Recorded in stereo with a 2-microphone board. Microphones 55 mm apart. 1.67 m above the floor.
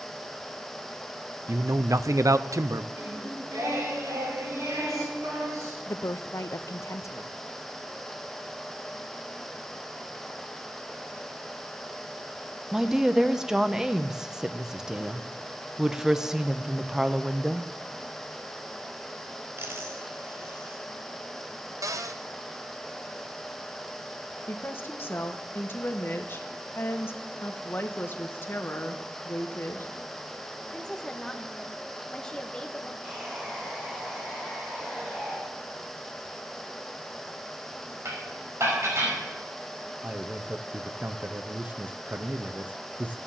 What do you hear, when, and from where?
1.5 s a man speaking: 70° right (ahead or behind), 0.6 m
2.9 s singing: 85° right, 5.5 m
5.9 s a woman speaking: 65° left (ahead or behind), 0.5 m
12.7 s a woman speaking: 10° right (ahead or behind), 0.8 m
19.6 s a dropped coin: 55° right (ahead or behind), 3.5 m
21.8 s a cupboard door: 80° right, 0.8 m
24.5 s a woman speaking: 40° left (ahead or behind), 1.2 m
30.6 s a woman speaking: 15° left (ahead or behind), 1.2 m
33.0 s sawing: 15° right (ahead or behind), 8 m
38.0 s dishes clattering: 60° right (ahead or behind), 5 m
40.0 s a man speaking: 30° right (ahead or behind), 0.7 m